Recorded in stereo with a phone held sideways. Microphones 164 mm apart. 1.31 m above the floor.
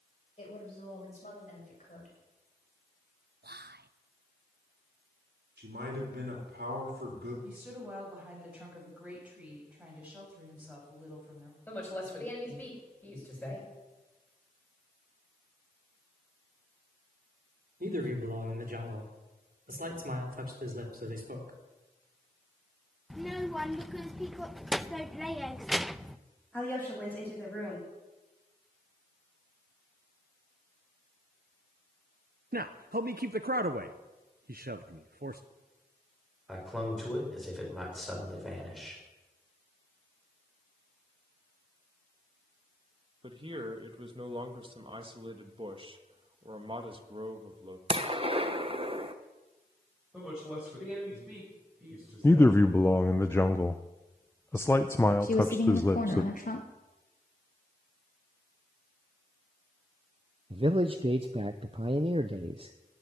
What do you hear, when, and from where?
0.4 s a woman speaking: 40° left (ahead or behind), 7.5 m; by 2.2 s 50° left (ahead or behind), 8 m
3.4 s whispering: 75° right (ahead or behind), 0.6 m
5.6 s a man speaking: 80° right, 3.5 m
7.4 s a woman speaking: 5° right (ahead or behind), 6 m
11.7 s a woman speaking: 10° left (ahead or behind), 7.5 m
17.8 s a man speaking: 60° right (ahead or behind), 3.5 m
23.1 s a child speaking: centre (ahead or behind), 0.6 m
26.5 s a woman speaking: 10° left (ahead or behind), 9.5 m
32.5 s a man speaking: 65° right (ahead or behind), 0.7 m
36.5 s a man speaking: centre (ahead or behind), 5 m
43.2 s a man speaking: 30° right (ahead or behind), 1.7 m
47.9 s a gunshot: 35° right (ahead or behind), 1.0 m
50.1 s a woman speaking: centre (ahead or behind), 6 m
52.2 s a man speaking: 15° left (ahead or behind), 0.5 m
55.2 s a woman speaking: 55° left (ahead or behind), 1.0 m
60.5 s a man speaking: 35° right (ahead or behind), 0.6 m